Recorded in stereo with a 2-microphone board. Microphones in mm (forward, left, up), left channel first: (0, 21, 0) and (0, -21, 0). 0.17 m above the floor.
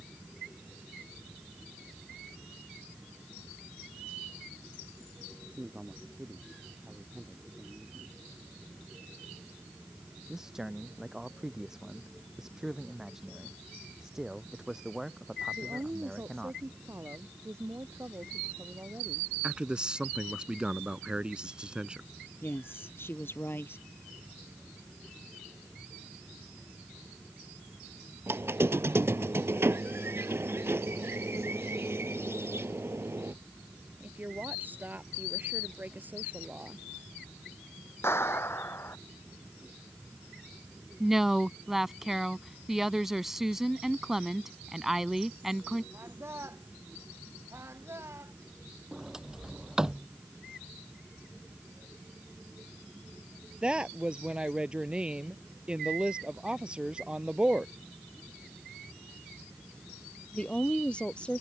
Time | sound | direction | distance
5.5 | a man speaking | 30° right (ahead or behind) | ?
10.3 | a man speaking | 10° right (ahead or behind) | ?
15.5 | a woman speaking | 80° right | ?
19.4 | a man speaking | 20° right (ahead or behind) | ?
22.4 | a woman speaking | 60° left (ahead or behind) | ?
28.3 | a squeak | 85° right | ?
34.0 | a woman speaking | 45° right (ahead or behind) | ?
38.0 | a clap | 75° left (ahead or behind) | ?
41.0 | a woman speaking | 10° right (ahead or behind) | ?
45.9 | a man speaking | 80° right | ?
48.9 | a sliding door | 15° right (ahead or behind) | ?
53.6 | a woman speaking | 20° right (ahead or behind) | ?
60.3 | a woman speaking | 25° left (ahead or behind) | ?